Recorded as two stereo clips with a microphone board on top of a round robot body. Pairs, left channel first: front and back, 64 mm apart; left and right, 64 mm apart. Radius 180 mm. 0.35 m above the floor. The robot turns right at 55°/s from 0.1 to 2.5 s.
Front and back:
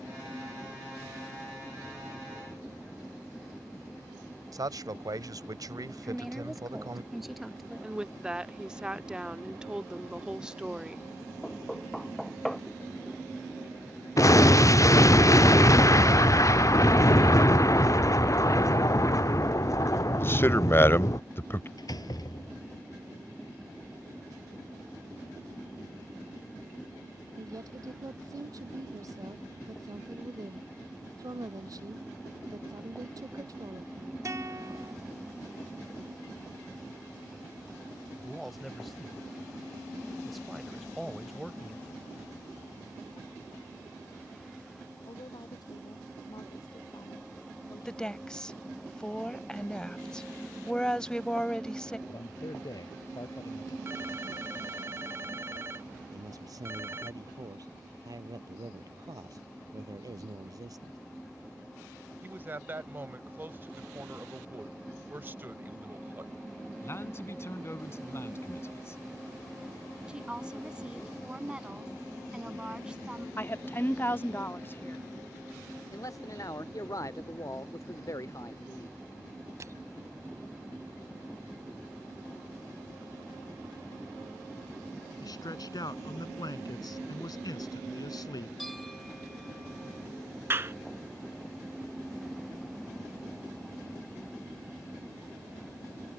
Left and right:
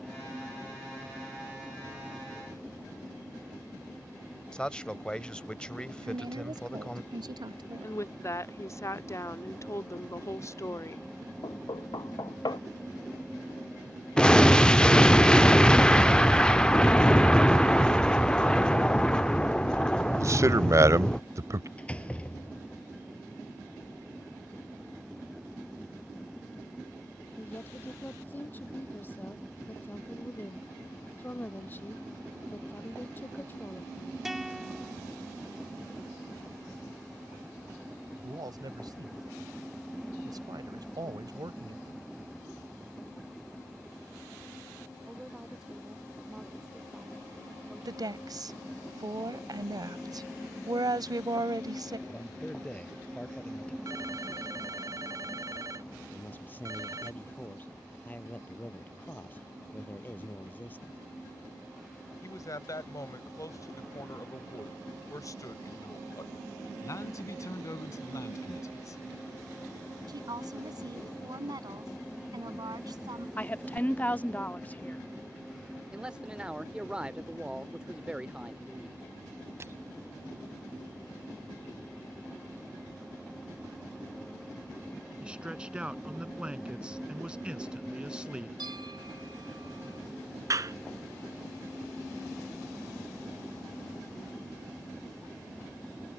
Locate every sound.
4.5 s a man speaking: 165° left
6.0 s a woman speaking: 95° right
7.8 s a woman speaking: 105° left
11.4 s knocking: 85° left
14.2 s an explosion: 15° left
20.2 s a man speaking: 55° right
21.8 s a door slam: 15° left
27.4 s a woman speaking: 150° left
34.2 s a guitar: 175° right
38.2 s a man speaking: 90° right
45.1 s a woman speaking: 10° right
47.9 s a woman speaking: 80° right
52.1 s a man speaking: 15° left
53.9 s a ringtone: 125° right
56.1 s a man speaking: 150° left
62.2 s a man speaking: 120° left
66.8 s a man speaking: 50° left
70.1 s a woman speaking: 105° right
73.4 s a woman speaking: 35° left
75.9 s a man speaking: 15° right
79.6 s crushing: 140° right
85.2 s a man speaking: 15° right
88.6 s a bell: 90° right
90.5 s a clap: 125° right